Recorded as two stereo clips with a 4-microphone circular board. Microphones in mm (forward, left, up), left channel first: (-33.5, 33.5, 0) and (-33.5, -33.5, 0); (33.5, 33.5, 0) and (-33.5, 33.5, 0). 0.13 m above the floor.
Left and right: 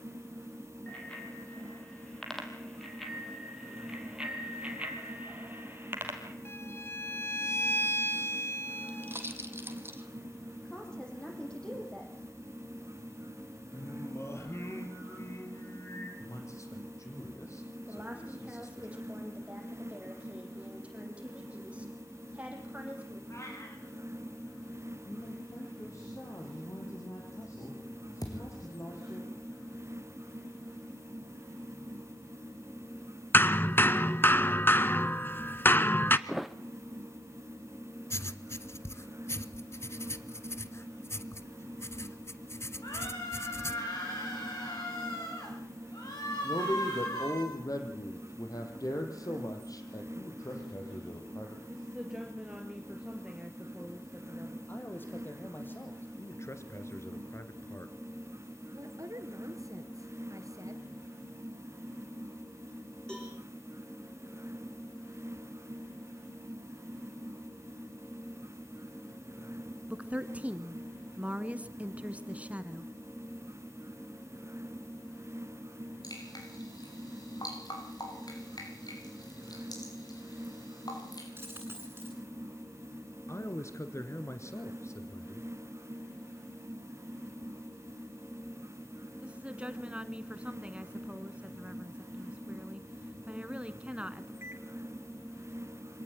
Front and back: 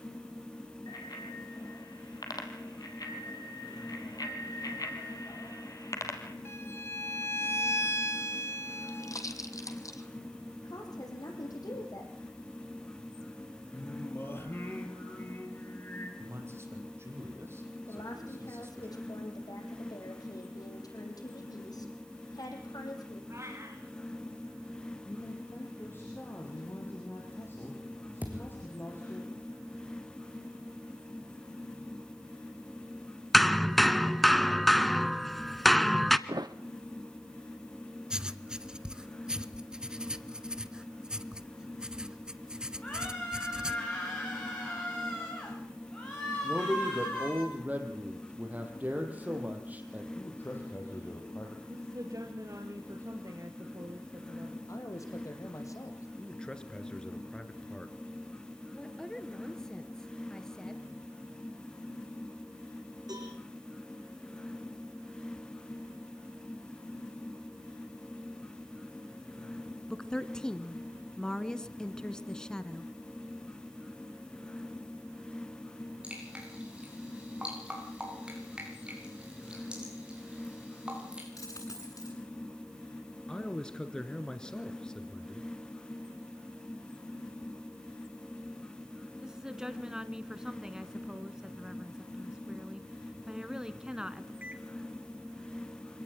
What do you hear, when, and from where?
0.9 s a bicycle bell: 20° left, 4 m; by 6.3 s 40° right, 3 m
6.5 s a violin: 45° left, 2 m
8.9 s a pop: 35° right, 2 m
10.7 s a woman speaking: 15° left, 7 m
13.7 s singing: 50° left, 4 m
16.2 s a man speaking: 130° left, 6 m
17.9 s a woman speaking: 20° right, 5 m
23.3 s a cat meowing: 130° left, 5.5 m
25.1 s a man speaking: 55° left, 5 m
28.2 s a thud: 110° left, 3 m
33.3 s hammering: 85° left, 0.8 m
36.3 s a thud: 175° right, 0.9 m
38.1 s writing: 105° left, 0.8 m
42.8 s a scream: 70° left, 9.5 m
46.4 s a man speaking: 115° left, 4.5 m
50.1 s a man speaking: 55° left, 4.5 m
51.7 s a woman speaking: 165° right, 2 m
54.7 s a man speaking: 35° left, 3 m
56.2 s a man speaking: 75° left, 1.9 m
58.7 s a woman speaking: 80° right, 3 m
63.1 s a cowbell: 170° left, 6.5 m
69.9 s a woman speaking: 65° right, 1.1 m
76.0 s dripping: 105° left, 9 m
81.4 s a dropped coin: 35° right, 9 m
83.3 s a man speaking: 75° left, 1.5 m
89.2 s a woman speaking: 120° right, 1.0 m
94.4 s a microwave: 120° right, 1.7 m